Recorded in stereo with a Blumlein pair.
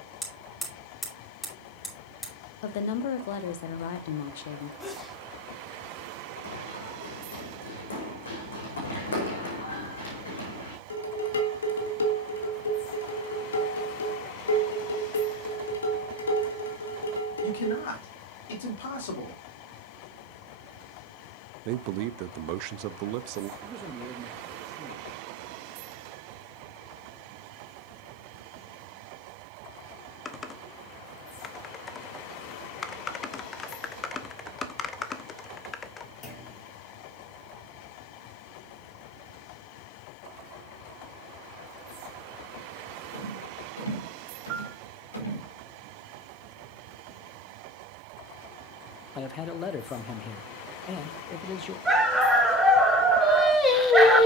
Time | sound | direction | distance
0.2 | hammering | 10° left | 3.5 m
2.6 | a woman speaking | 55° left | 1.1 m
4.8 | a sneeze | 10° left | 2.5 m
6.4 | running footsteps | 65° left | 5 m
10.9 | dishes clattering | 70° left | 1.7 m
17.4 | a man speaking | 60° left | 2.5 m
21.6 | a man speaking | 45° right | 0.6 m
23.6 | a man speaking | 20° right | 1.1 m
30.2 | typing on a keyboard | 25° left | 1.0 m
36.2 | a clunk | 30° left | 3 m
43.1 | a rattle | 70° left | 4.5 m
44.5 | a piano | 40° right | 1.2 m
49.1 | a man speaking | 25° left | 1.0 m
51.9 | a dog barking | straight ahead | 5 m
53.2 | singing | 20° left | 2.5 m